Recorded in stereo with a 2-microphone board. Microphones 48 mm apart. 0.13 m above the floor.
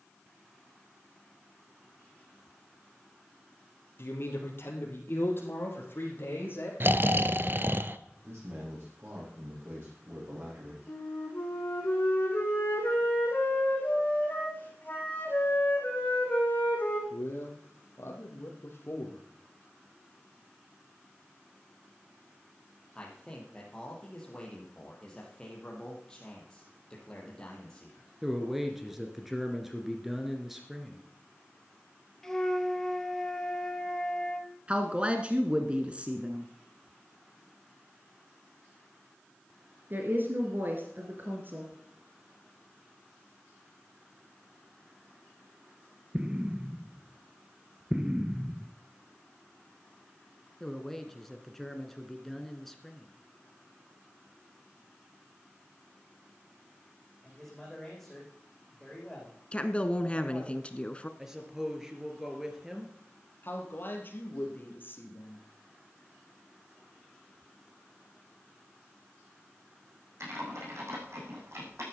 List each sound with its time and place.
4.0 s a man speaking: 55° left (ahead or behind), 2.5 m; by 6.7 s 40° left (ahead or behind), 5.5 m
6.8 s snoring: 50° right (ahead or behind), 0.6 m
8.2 s a man speaking: 50° right (ahead or behind), 5.5 m
10.9 s a flute: 35° left (ahead or behind), 5 m
17.1 s a man speaking: 55° left (ahead or behind), 4 m
22.9 s a man speaking: 15° left (ahead or behind), 4 m
28.2 s a man speaking: 5° right (ahead or behind), 1.6 m
32.2 s a flute: 5° left (ahead or behind), 1.2 m
34.7 s a woman speaking: 25° right (ahead or behind), 1.3 m
39.9 s a woman speaking: 45° right (ahead or behind), 2.5 m
46.1 s an explosion: 25° right (ahead or behind), 0.7 m
50.6 s a man speaking: 5° left (ahead or behind), 1.6 m
57.2 s a man speaking: 5° left (ahead or behind), 8 m
59.5 s a woman speaking: 25° left (ahead or behind), 1.2 m
61.2 s a woman speaking: 10° right (ahead or behind), 2.5 m
63.4 s a woman speaking: 45° left (ahead or behind), 3.5 m
70.2 s typing on a keyboard: 80° right, 7 m